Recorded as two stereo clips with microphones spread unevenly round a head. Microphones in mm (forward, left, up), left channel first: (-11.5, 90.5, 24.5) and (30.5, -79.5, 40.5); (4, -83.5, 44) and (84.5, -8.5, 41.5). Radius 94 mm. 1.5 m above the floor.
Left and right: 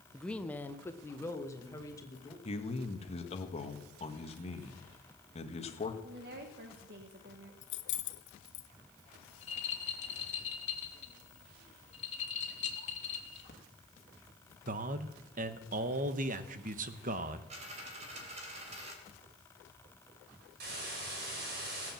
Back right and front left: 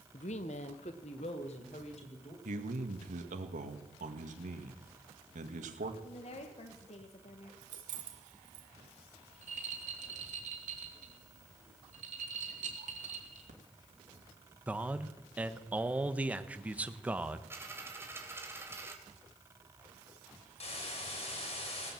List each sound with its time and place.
0.1 s a woman speaking: 170° right, 0.9 m; by 2.4 s 175° left, 2.5 m
2.5 s a man speaking: 45° left, 1.7 m
6.0 s a woman speaking: 115° right, 1.5 m
7.6 s keys jangling: 80° left, 0.8 m
9.3 s a rattle: 55° left, 2.5 m
14.7 s a man speaking: 35° right, 1.1 m
17.5 s a dropped coin: 25° right, 3 m
20.6 s a hiss: 110° right, 5.5 m